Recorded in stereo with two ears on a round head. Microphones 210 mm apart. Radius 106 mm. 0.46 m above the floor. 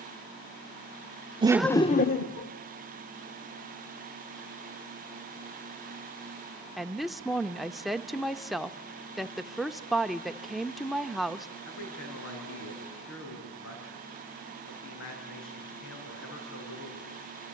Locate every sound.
1.4 s laughter: 20° right (ahead or behind), 0.7 m; by 2.5 s 50° left (ahead or behind), 1.4 m
6.8 s a woman speaking: centre (ahead or behind), 0.8 m
11.7 s a man speaking: 50° left (ahead or behind), 6.5 m